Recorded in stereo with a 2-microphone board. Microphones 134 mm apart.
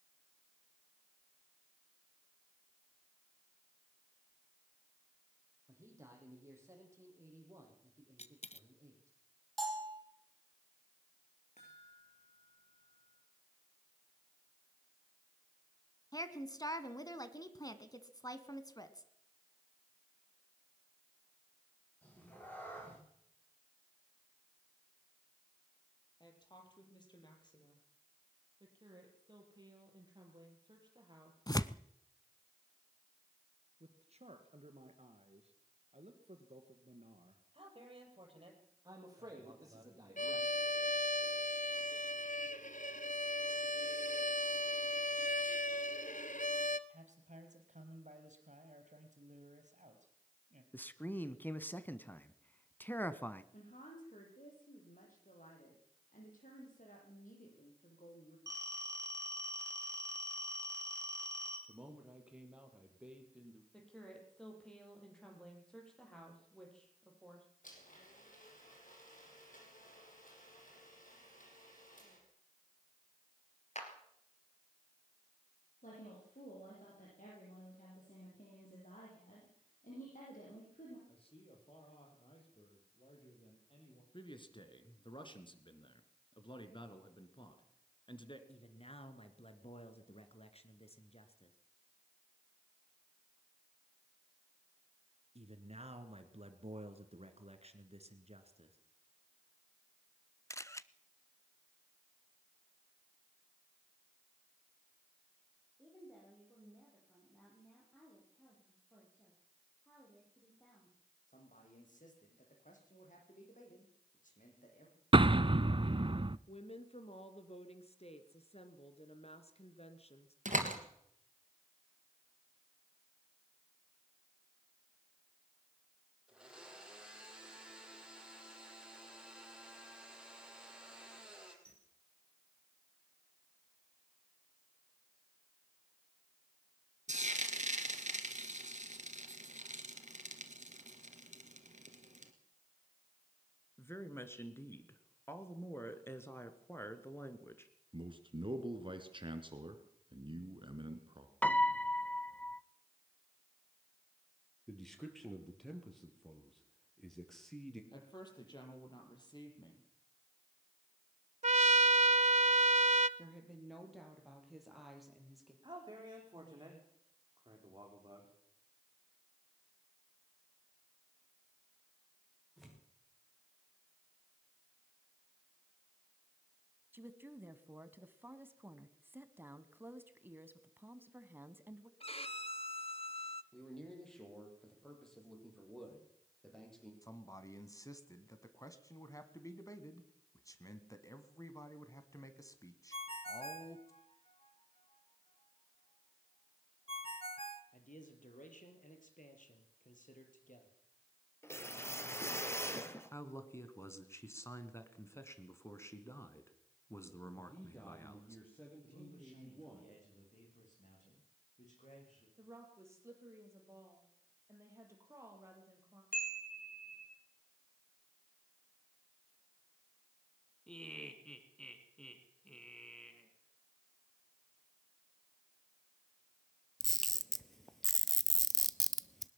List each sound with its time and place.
5.7 s a man speaking: 20° right (ahead or behind), 7 m
8.2 s a dropped coin: 55° left (ahead or behind), 0.7 m
9.6 s a bell: centre (ahead or behind), 6 m
11.6 s a chime: 60° left (ahead or behind), 6.5 m
16.1 s a woman speaking: 30° left (ahead or behind), 1.6 m
22.0 s a cat meowing: 15° left (ahead or behind), 7.5 m
26.2 s a woman speaking: 35° left (ahead or behind), 5.5 m
28.6 s a woman speaking: 35° right (ahead or behind), 5.5 m
31.5 s tearing paper: 30° left (ahead or behind), 0.6 m
33.8 s a man speaking: 50° right (ahead or behind), 3 m
37.5 s a man speaking: 40° right (ahead or behind), 7 m
38.9 s a man speaking: 25° right (ahead or behind), 9 m
40.2 s a violin: 75° left (ahead or behind), 0.9 m
46.9 s a man speaking: 65° right (ahead or behind), 4 m
50.7 s a man speaking: 15° left (ahead or behind), 1.1 m
53.5 s a woman speaking: 80° left, 7.5 m
58.5 s a phone ringing: 25° right (ahead or behind), 3.5 m
61.7 s a man speaking: 10° right (ahead or behind), 4.5 m
63.7 s a woman speaking: 5° left (ahead or behind), 7 m
67.6 s a blender: 80° left, 6.5 m
73.8 s a clap: 60° left (ahead or behind), 3.5 m
75.8 s a woman speaking: 75° left (ahead or behind), 7.5 m
81.1 s a man speaking: 45° left (ahead or behind), 7 m
84.1 s a man speaking: 40° left (ahead or behind), 2.5 m
88.5 s a man speaking: 50° left (ahead or behind), 2 m
95.3 s a man speaking: 50° right (ahead or behind), 2.5 m
100.5 s a camera shutter: 20° left (ahead or behind), 0.5 m
105.8 s a woman speaking: 15° left (ahead or behind), 7.5 m
111.3 s a man speaking: 75° left (ahead or behind), 7 m
115.1 s an explosion: 40° right (ahead or behind), 0.5 m
116.5 s a woman speaking: 50° left (ahead or behind), 2 m
120.5 s a door slam: 65° right (ahead or behind), 3 m
126.3 s a blender: 5° right (ahead or behind), 4 m
131.7 s a squeak: 10° left (ahead or behind), 5 m
137.1 s frying: 65° right (ahead or behind), 2.5 m
143.8 s a woman speaking: 20° left (ahead or behind), 2 m
147.9 s a man speaking: 40° right (ahead or behind), 2 m
151.4 s a piano: 10° left (ahead or behind), 0.6 m
154.7 s a man speaking: 5° left (ahead or behind), 3 m
157.9 s a woman speaking: 35° left (ahead or behind), 4.5 m
161.4 s a trumpet: 60° right (ahead or behind), 0.6 m
163.2 s a woman speaking: centre (ahead or behind), 5.5 m
165.6 s a man speaking: 35° right (ahead or behind), 8 m
172.6 s tearing paper: centre (ahead or behind), 8.5 m
176.9 s a woman speaking: 15° right (ahead or behind), 1.3 m
182.0 s a violin: 50° left (ahead or behind), 0.8 m
183.5 s a man speaking: 5° left (ahead or behind), 6.5 m
187.0 s a man speaking: 25° left (ahead or behind), 1.7 m
192.9 s a ringtone: 45° left (ahead or behind), 1.7 m
197.7 s a man speaking: 75° left (ahead or behind), 4.5 m
201.4 s a whoosh: 20° left (ahead or behind), 1.2 m
203.1 s a man speaking: 20° left (ahead or behind), 2 m
207.4 s a man speaking: 15° left (ahead or behind), 4.5 m
208.8 s a man speaking: 65° left (ahead or behind), 10 m
212.4 s a woman speaking: 20° right (ahead or behind), 5.5 m
216.1 s a chime: 70° left (ahead or behind), 5 m
220.7 s laughter: 5° left (ahead or behind), 2.5 m
226.8 s a camera shutter: 5° left (ahead or behind), 0.7 m